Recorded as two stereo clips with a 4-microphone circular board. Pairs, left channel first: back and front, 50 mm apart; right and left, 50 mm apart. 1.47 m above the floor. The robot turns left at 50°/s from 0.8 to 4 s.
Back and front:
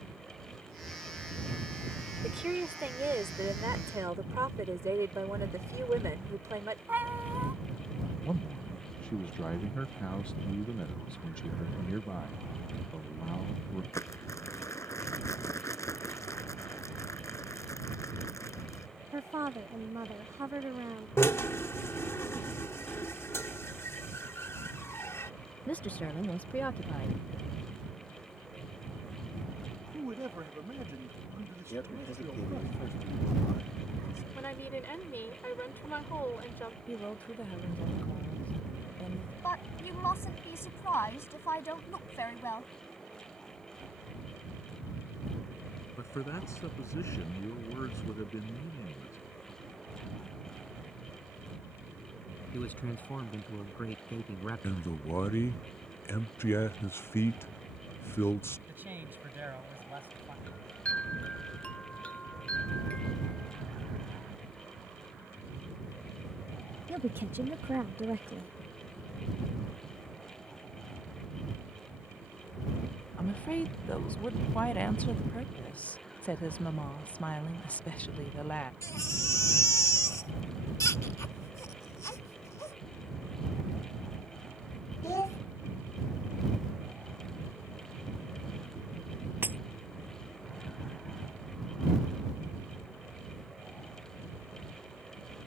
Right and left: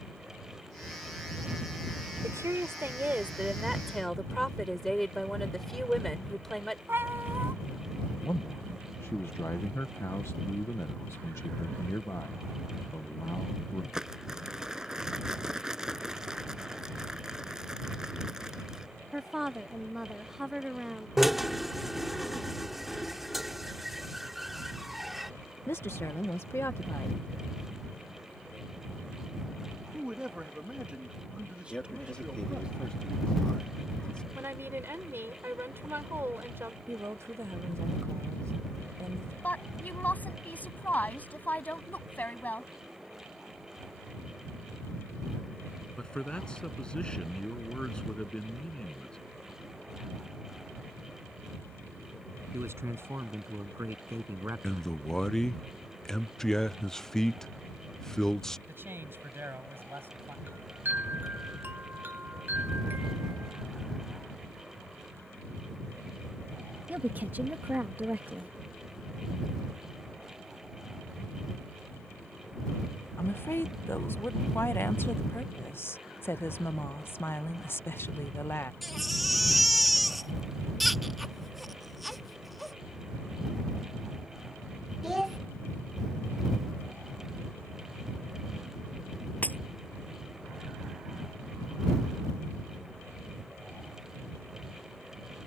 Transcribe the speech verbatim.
The curious thing is that in that tale, the prophet is aided by one of the few women who play much. One morning, she was driving her cows through the meadows when she heard nearby a loud report. Her father and mother hovered around. Mister Sterling was preoccupied. Who would ever have imagined under the When I meet an enemy, I run to my hole and jump. He rode through the heavens on the clouds. And but you mustn't be surprised if I don't look very well. But for that supposition, your words would have been meaningless. He was transformed into a great gaping reptile. And the wadi, empty at his feet, filled. The change for Darrow was less defiant. He'll be catching the crowd directly. I'm afraid those wouldn't quite answer the purpose, said his mamma, smiling, especially the lad.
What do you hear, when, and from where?
2.2 s a woman speaking: 85° left; by 6.8 s 5° right
6.9 s a cat meowing: 50° left
8.2 s a man speaking: 115° right
13.9 s crumpling: 170° left
19.1 s a woman speaking: 10° left
21.2 s a drill: 175° left
25.7 s a woman speaking: 120° right
29.9 s a man speaking: 20° left
31.7 s a man speaking: 160° right
34.4 s a woman speaking: 130° left
36.9 s a woman speaking: 120° left
39.4 s a woman speaking: 145° right
46.0 s a man speaking: 160° right
52.5 s a man speaking: 125° left
54.6 s a man speaking: 170° right
58.7 s a man speaking: 50° left
60.5 s a chime: 120° left
66.9 s a woman speaking: 40° left
73.2 s a woman speaking: 120° right
78.8 s a baby crying: straight behind
85.0 s a child speaking: 175° left
89.4 s breaking glass: 40° right